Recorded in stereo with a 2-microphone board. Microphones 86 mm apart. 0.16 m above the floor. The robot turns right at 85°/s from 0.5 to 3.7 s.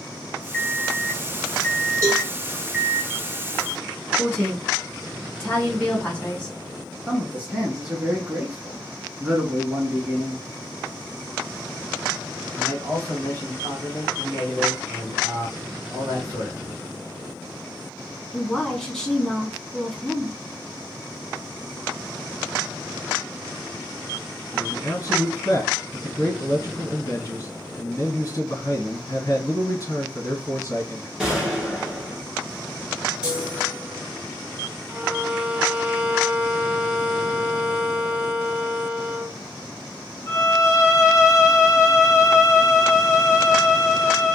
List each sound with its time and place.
0.5 s an alarm clock: 10° left (ahead or behind), 0.5 m; by 3.0 s 20° right (ahead or behind), 0.5 m
2.0 s a cowbell: 40° right (ahead or behind), 1.1 m; by 2.2 s 45° right (ahead or behind), 1.1 m
4.2 s a woman speaking: 10° left (ahead or behind), 1.2 m
7.1 s a man speaking: 20° right (ahead or behind), 1.1 m
12.5 s a man speaking: 45° right (ahead or behind), 2.5 m
18.3 s a woman speaking: 5° left (ahead or behind), 1.2 m
24.5 s a man speaking: 40° left (ahead or behind), 1.6 m
31.2 s a gunshot: 10° right (ahead or behind), 1.6 m
33.2 s a chime: 15° right (ahead or behind), 1.7 m
34.9 s a violin: 15° right (ahead or behind), 0.8 m
40.3 s a violin: 35° left (ahead or behind), 0.7 m